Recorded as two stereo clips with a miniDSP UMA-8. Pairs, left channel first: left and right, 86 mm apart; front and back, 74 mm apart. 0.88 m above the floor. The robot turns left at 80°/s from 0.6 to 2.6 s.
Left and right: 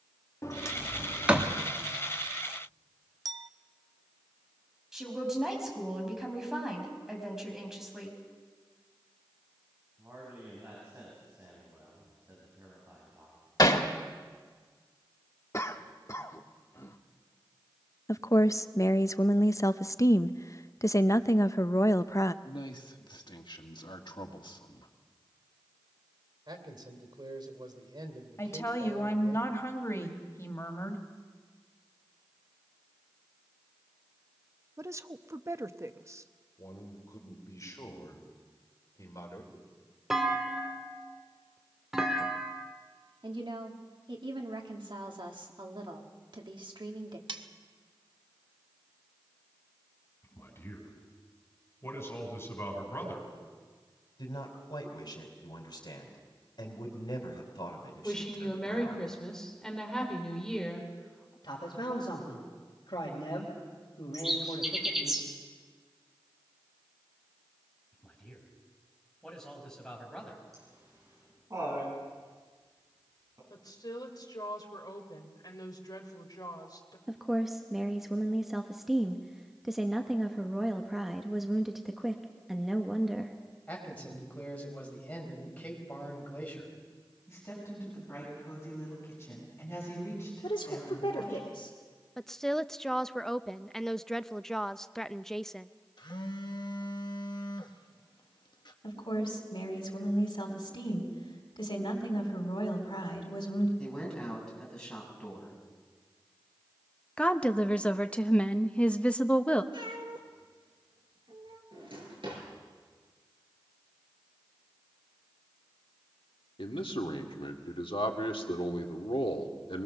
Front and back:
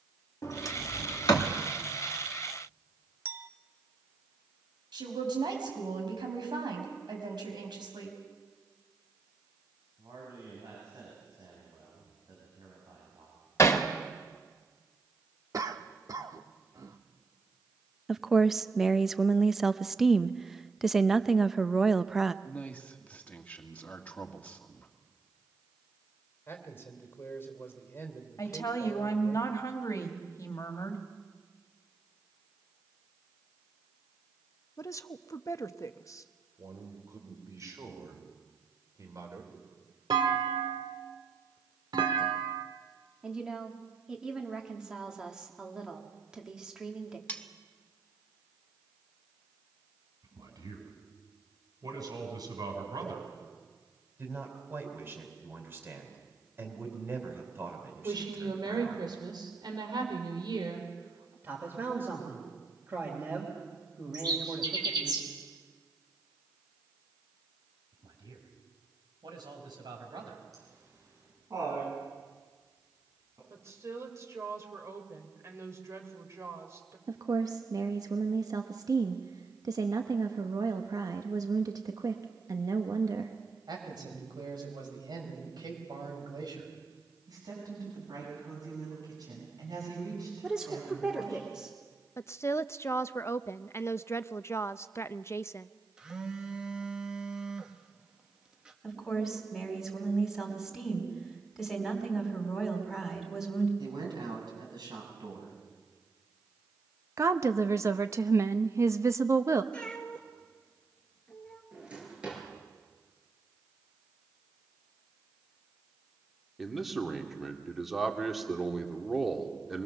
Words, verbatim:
She'll go to night school and become refined, I ventured anxiously. "Hardly in that sense, Samuel," said the terrified doctor. Of course, Mary's womanly self esteem, to say nothing of her royal pride. Nice distinctions are troublesome. I tell you, I'm not hungry, he murmured. Let us hope for better things. One couldn't be sure, he muttered. And you know, it even reconciles us a little to these streaming days. My dear, what is all this about her brother? Did not quite wish it, you understand, and would never have thought of it if she had Wishing you a turned Merry around. Christmas and a Happy New Year. Top has found something, cried Neb, who ran toward a thicket in the. My dear, what is all this about her brother? Hi. But still its jaws were open, and those dreadful jaws. Of course, Mary's womanly self esteem, to say nothing of her royal pride, was wounded to the quick, and no wonder. Atkinson declares it was the end of the Cape Barn Glacier. He stepped into the bright, cozy little kitchen, and as he reached Let us hope for better things. But still its jaws were open, and those dreadful jaws threatened Jason. Of course, Mary's womanly self esteem, to say nothing of her royal pride, was wounded. They went out at the shop door. God delivers over to men his visible will. In this arrangement, it is obvious that only the roll and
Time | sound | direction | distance
0.4 | a sliding door | 40° left | 1.8 m
3.2 | a clink | 125° right | 0.6 m
4.9 | a woman speaking | 175° right | 4.5 m
10.0 | a man speaking | 150° right | 7 m
13.6 | hammering | 50° left | 1.7 m
15.5 | a cough | 145° left | 1.6 m
18.1 | a woman speaking | 100° left | 0.6 m
22.4 | a man speaking | 70° left | 2.0 m
26.5 | a man speaking | 60° right | 3 m
28.4 | a woman speaking | 35° left | 1.9 m
34.8 | a woman speaking | 40° right | 0.8 m
36.6 | a man speaking | 140° left | 4 m
40.1 | a clunk | 175° right | 1.5 m
43.2 | a woman speaking | 100° right | 2 m
47.3 | cutlery clinking | 70° right | 1.2 m
50.2 | a man speaking | 155° left | 6 m
54.2 | a man speaking | 120° left | 4 m
58.0 | a woman speaking | 175° left | 3.5 m
61.4 | a man speaking | 120° left | 3.5 m
64.1 | a bird | 175° right | 2.5 m
67.9 | a man speaking | 175° left | 5 m
70.5 | laughter | 140° right | 10 m
73.5 | a woman speaking | 130° left | 3 m
77.1 | a woman speaking | 175° right | 1.1 m
83.7 | a man speaking | 165° left | 6 m
87.3 | a woman speaking | 160° left | 7 m
90.4 | a woman speaking | 100° left | 3 m
92.2 | a woman speaking | 5° left | 0.5 m
96.0 | a phone buzzing | 105° left | 1.2 m
98.8 | a woman speaking | 95° left | 3.5 m
103.8 | a man speaking | 170° left | 7 m
107.2 | a woman speaking | 160° left | 0.9 m
109.7 | a cat meowing | 75° right | 2.5 m
111.7 | a drawer | 105° right | 5.5 m
116.6 | a man speaking | 90° left | 1.9 m